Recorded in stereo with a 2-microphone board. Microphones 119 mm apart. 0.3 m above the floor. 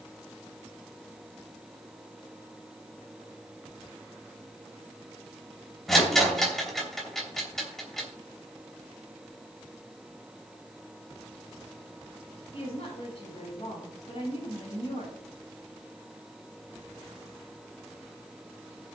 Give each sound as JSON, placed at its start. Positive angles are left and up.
{"t": 5.9, "sound": "a rattle", "side_deg": 5, "distance_m": 3.0}
{"t": 12.5, "sound": "a woman speaking", "side_deg": 55, "distance_m": 6.5}